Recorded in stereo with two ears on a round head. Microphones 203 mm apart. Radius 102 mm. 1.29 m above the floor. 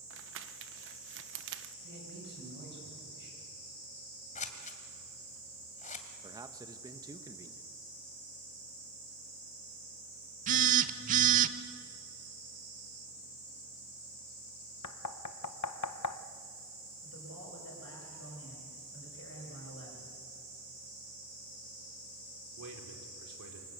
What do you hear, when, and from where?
0.1 s crumpling: 55° right (ahead or behind), 1.2 m
1.8 s a man speaking: 50° right (ahead or behind), 9 m
4.3 s scissors: 35° left (ahead or behind), 2 m
6.2 s a man speaking: 15° right (ahead or behind), 1.3 m
10.5 s a phone buzzing: 35° right (ahead or behind), 1.1 m
14.8 s knocking: 80° left, 0.9 m
17.0 s a man speaking: 60° left (ahead or behind), 5.5 m
22.6 s a man speaking: 80° right, 4 m